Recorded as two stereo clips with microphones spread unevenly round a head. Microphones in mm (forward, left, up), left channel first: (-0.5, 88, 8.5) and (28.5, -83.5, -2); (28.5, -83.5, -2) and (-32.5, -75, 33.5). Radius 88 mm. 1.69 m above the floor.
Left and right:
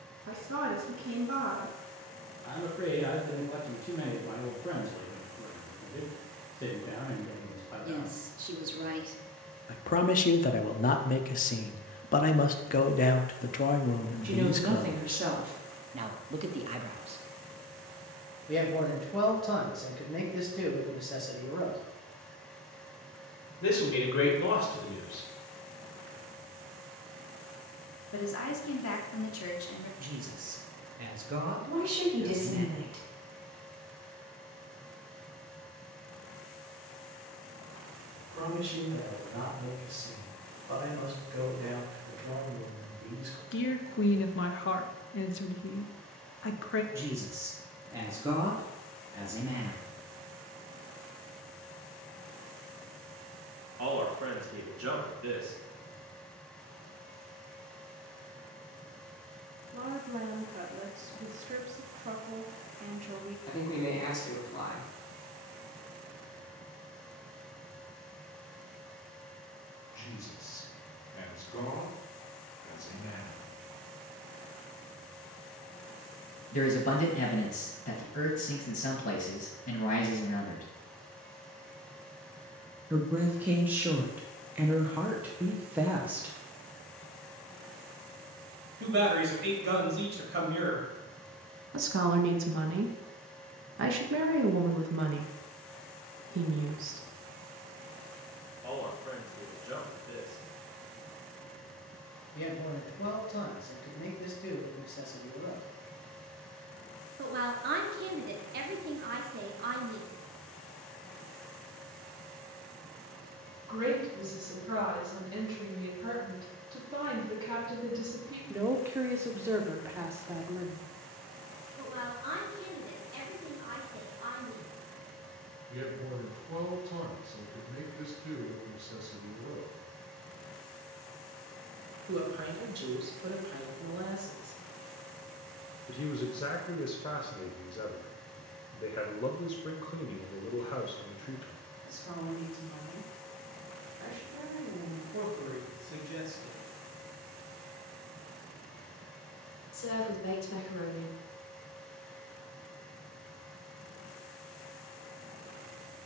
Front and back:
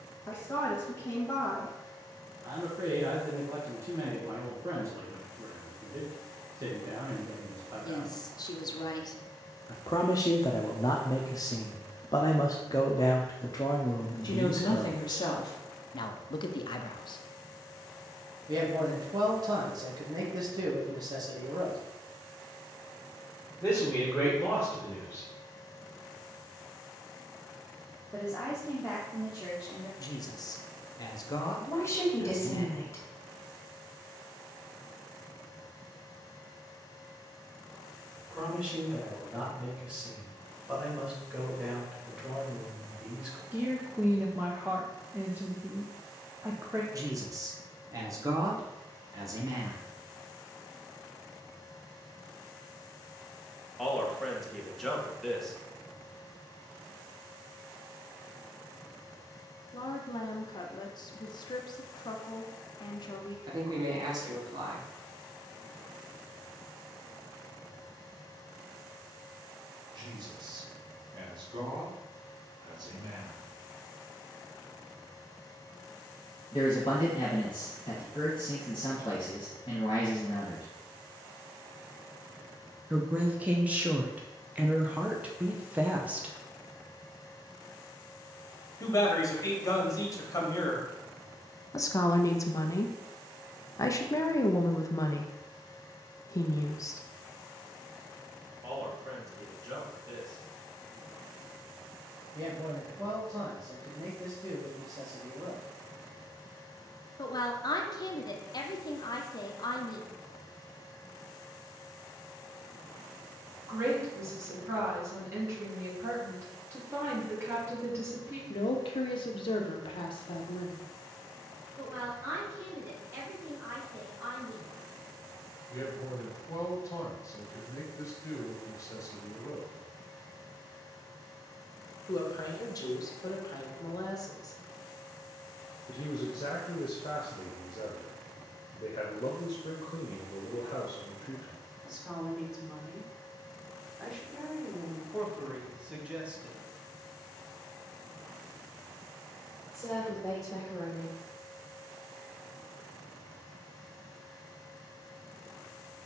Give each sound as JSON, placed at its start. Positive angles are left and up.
{"t": 0.3, "sound": "a woman speaking", "azimuth_deg": -75, "distance_m": 1.7}
{"t": 2.4, "sound": "a man speaking", "azimuth_deg": 170, "distance_m": 1.3}
{"t": 7.8, "sound": "a woman speaking", "azimuth_deg": -35, "distance_m": 1.0}
{"t": 9.7, "sound": "a man speaking", "azimuth_deg": 50, "distance_m": 0.6}
{"t": 14.2, "sound": "a woman speaking", "azimuth_deg": -35, "distance_m": 0.9}
{"t": 15.9, "sound": "a man speaking", "azimuth_deg": -20, "distance_m": 0.7}
{"t": 18.5, "sound": "a man speaking", "azimuth_deg": -170, "distance_m": 1.7}
{"t": 23.6, "sound": "a man speaking", "azimuth_deg": 90, "distance_m": 1.5}
{"t": 28.1, "sound": "a woman speaking", "azimuth_deg": 85, "distance_m": 1.0}
{"t": 30.0, "sound": "a man speaking", "azimuth_deg": -35, "distance_m": 1.3}
{"t": 31.7, "sound": "a woman speaking", "azimuth_deg": -65, "distance_m": 2.0}
{"t": 38.1, "sound": "a man speaking", "azimuth_deg": -115, "distance_m": 3.5}
{"t": 43.5, "sound": "a woman speaking", "azimuth_deg": 115, "distance_m": 0.7}
{"t": 46.9, "sound": "a man speaking", "azimuth_deg": -155, "distance_m": 1.9}
{"t": 53.8, "sound": "a man speaking", "azimuth_deg": -100, "distance_m": 2.0}
{"t": 59.7, "sound": "a woman speaking", "azimuth_deg": -25, "distance_m": 0.8}
{"t": 63.5, "sound": "a man speaking", "azimuth_deg": 170, "distance_m": 1.7}
{"t": 69.9, "sound": "a man speaking", "azimuth_deg": 175, "distance_m": 2.0}
{"t": 76.5, "sound": "a man speaking", "azimuth_deg": 65, "distance_m": 1.3}
{"t": 82.9, "sound": "a woman speaking", "azimuth_deg": -165, "distance_m": 0.8}
{"t": 88.8, "sound": "a man speaking", "azimuth_deg": -45, "distance_m": 1.9}
{"t": 91.7, "sound": "a woman speaking", "azimuth_deg": -60, "distance_m": 0.7}
{"t": 98.6, "sound": "a man speaking", "azimuth_deg": -155, "distance_m": 2.5}
{"t": 102.3, "sound": "a man speaking", "azimuth_deg": 140, "distance_m": 1.6}
{"t": 107.2, "sound": "a woman speaking", "azimuth_deg": -40, "distance_m": 1.1}
{"t": 113.7, "sound": "a woman speaking", "azimuth_deg": -150, "distance_m": 2.5}
{"t": 118.5, "sound": "a woman speaking", "azimuth_deg": -5, "distance_m": 0.8}
{"t": 121.8, "sound": "a woman speaking", "azimuth_deg": -150, "distance_m": 3.0}
{"t": 125.7, "sound": "a man speaking", "azimuth_deg": -55, "distance_m": 2.0}
{"t": 132.1, "sound": "a woman speaking", "azimuth_deg": -45, "distance_m": 1.7}
{"t": 135.9, "sound": "a man speaking", "azimuth_deg": 40, "distance_m": 0.8}
{"t": 141.8, "sound": "a woman speaking", "azimuth_deg": -110, "distance_m": 2.5}
{"t": 145.1, "sound": "a man speaking", "azimuth_deg": -125, "distance_m": 1.6}
{"t": 149.7, "sound": "a woman speaking", "azimuth_deg": 85, "distance_m": 1.5}